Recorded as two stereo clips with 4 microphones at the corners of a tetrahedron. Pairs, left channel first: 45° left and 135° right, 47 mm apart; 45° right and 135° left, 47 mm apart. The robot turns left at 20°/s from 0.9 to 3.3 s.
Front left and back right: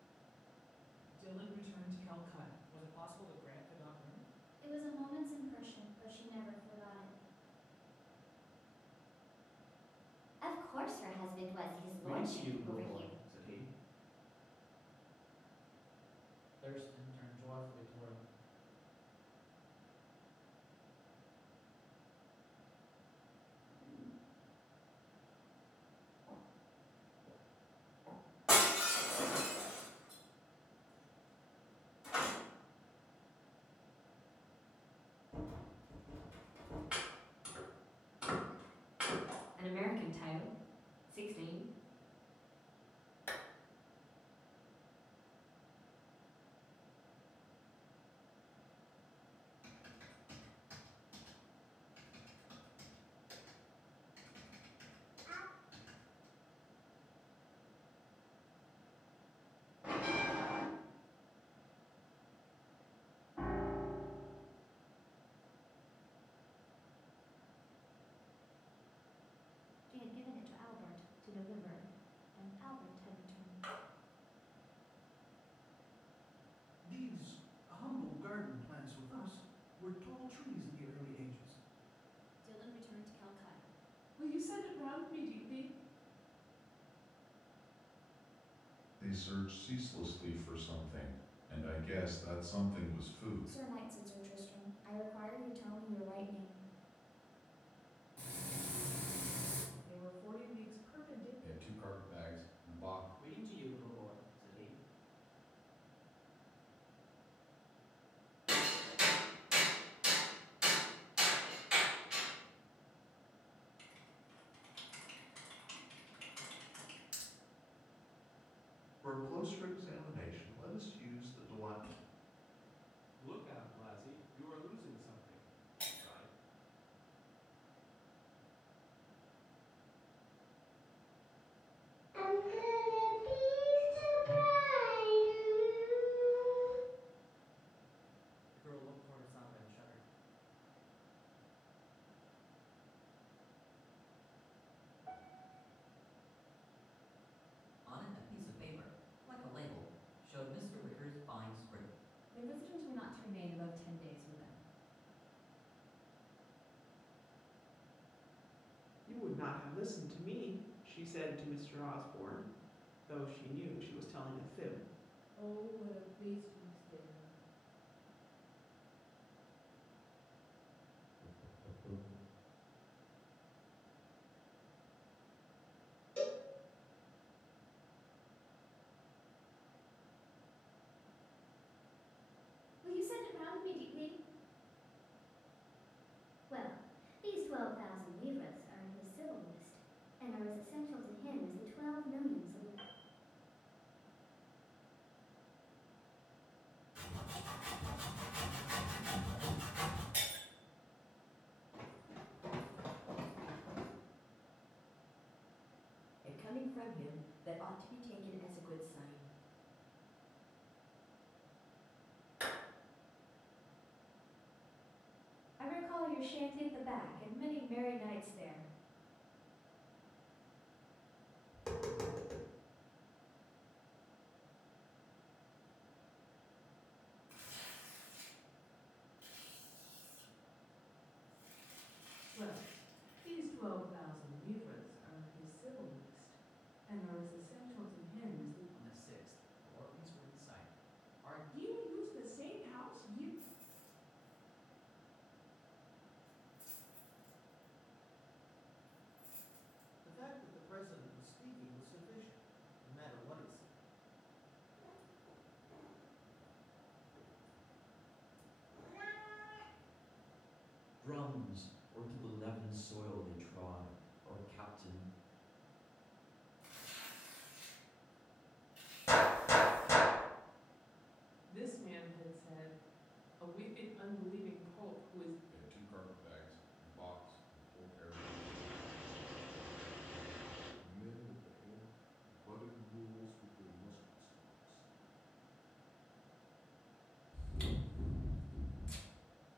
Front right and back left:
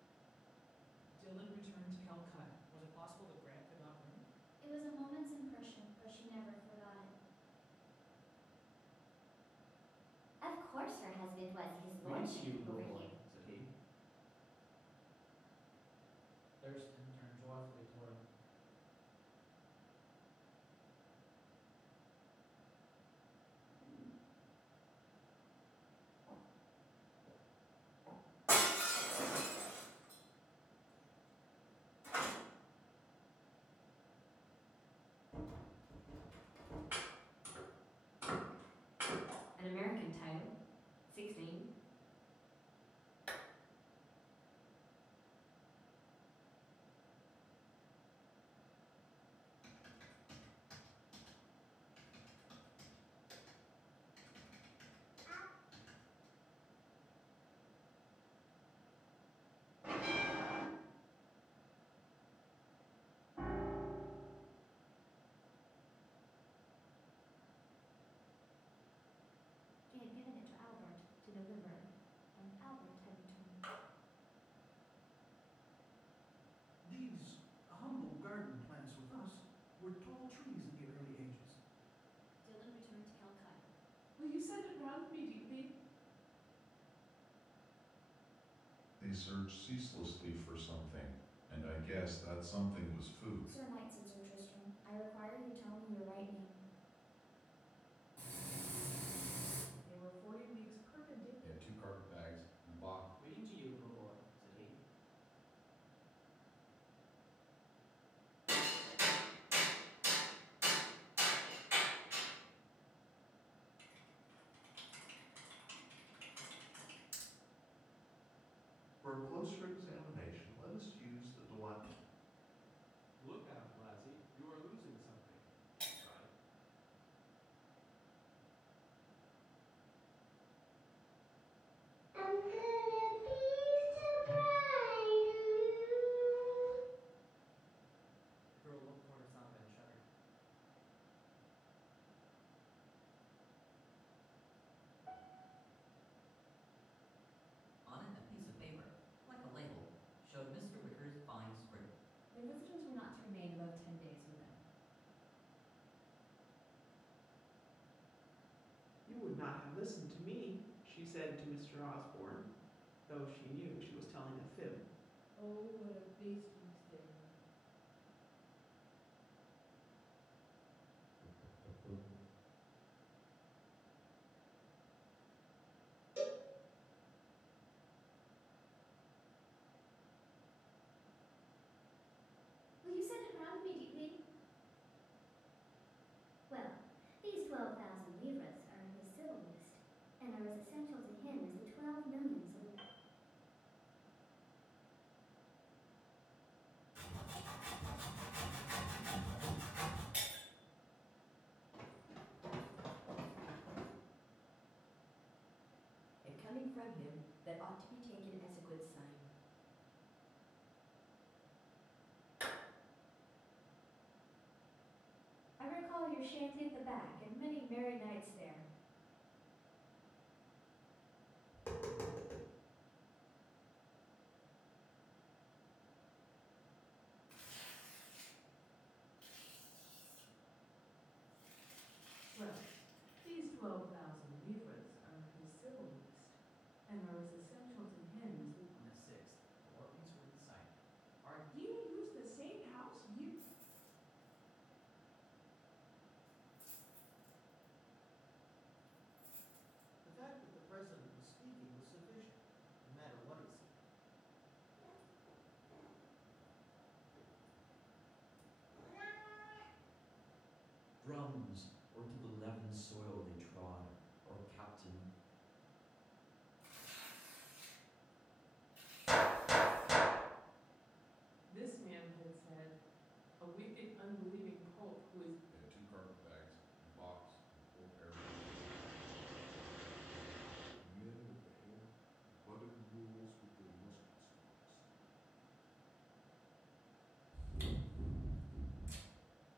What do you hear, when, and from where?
1.1 s a woman speaking: 95° right, 0.7 m; by 2.6 s 120° right, 0.7 m
2.7 s a man speaking: 45° left, 0.5 m; by 4.3 s 30° left, 0.5 m
4.6 s a woman speaking: 115° right, 1.4 m
10.4 s a woman speaking: 120° left, 0.8 m
12.0 s a man speaking: 175° right, 0.6 m
16.6 s a man speaking: 160° left, 1.6 m
23.5 s a whoosh: 135° right, 0.9 m
26.3 s footsteps: 130° left, 1.3 m; by 28.2 s 105° right, 1.0 m
28.5 s breaking glass: 145° left, 1.2 m
35.3 s a rattle: 130° right, 1.0 m
36.9 s chopping: 155° left, 1.3 m
39.6 s a woman speaking: 80° right, 0.7 m
43.3 s a clap: 20° left, 0.6 m
49.6 s typing on a keyboard: 110° right, 1.7 m
55.2 s a child speaking: 110° right, 0.7 m
59.8 s a bell: 175° left, 1.3 m
63.4 s a piano: 145° left, 1.4 m
69.9 s a woman speaking: 20° right, 0.5 m
73.6 s a splash: 160° left, 1.2 m
76.8 s a man speaking: 85° right, 0.7 m
82.4 s a woman speaking: 40° right, 0.5 m
84.2 s a woman speaking: 140° left, 1.4 m
89.0 s a man speaking: 10° left, 0.8 m
93.5 s a woman speaking: 35° right, 0.7 m
98.2 s frying: 10° right, 0.7 m
99.7 s a woman speaking: 110° right, 1.4 m
101.4 s a man speaking: 100° right, 1.2 m
103.2 s a man speaking: 110° left, 1.0 m
108.5 s hammering: 155° left, 0.8 m
113.8 s writing: 125° left, 1.1 m
117.1 s a pop: 160° left, 1.4 m
119.0 s a man speaking: 165° left, 1.4 m
121.8 s a splash: 105° left, 1.3 m
123.2 s a woman speaking: 120° left, 0.8 m
125.8 s breaking glass: 10° left, 0.7 m
132.1 s singing: 115° left, 0.9 m
138.6 s a man speaking: 10° left, 0.6 m
145.1 s a piano: 135° right, 0.6 m
147.9 s a man speaking: 165° left, 1.6 m
152.3 s a woman speaking: 145° left, 1.4 m
159.1 s a woman speaking: 10° right, 0.6 m
165.3 s a woman speaking: 110° right, 1.5 m
171.2 s laughter: 95° left, 0.6 m
176.2 s a cowbell: 105° left, 0.7 m
182.8 s a woman speaking: 125° right, 1.0 m
186.5 s a woman speaking: 110° left, 0.8 m
192.8 s a piano: 75° left, 0.5 m
196.9 s sawing: 155° left, 1.5 m
200.1 s breaking glass: 170° right, 0.7 m
201.7 s running footsteps: 110° right, 1.3 m; by 203.9 s 165° left, 1.7 m
206.2 s a woman speaking: 50° left, 0.8 m
212.4 s a clap: 175° left, 1.4 m
215.6 s a woman speaking: 40° right, 1.0 m
221.5 s tapping: 35° right, 0.6 m
227.3 s tearing paper: 115° right, 1.4 m
232.3 s a woman speaking: 170° left, 1.4 m
238.7 s a man speaking: 150° left, 0.8 m
241.5 s a woman speaking: 170° right, 0.8 m
243.4 s keys jangling: 155° left, 1.4 m
250.1 s a man speaking: 70° left, 0.6 m
254.8 s a cat meowing: 110° right, 1.4 m
261.0 s a man speaking: 35° left, 0.7 m
266.6 s tearing paper: 150° left, 1.3 m
269.1 s a gunshot: 50° left, 0.5 m
271.5 s a woman speaking: 120° left, 0.8 m
275.5 s a man speaking: 95° left, 0.6 m
278.1 s boiling: 160° left, 1.4 m
280.8 s a man speaking: 170° right, 1.5 m
287.3 s chewing: 115° left, 0.6 m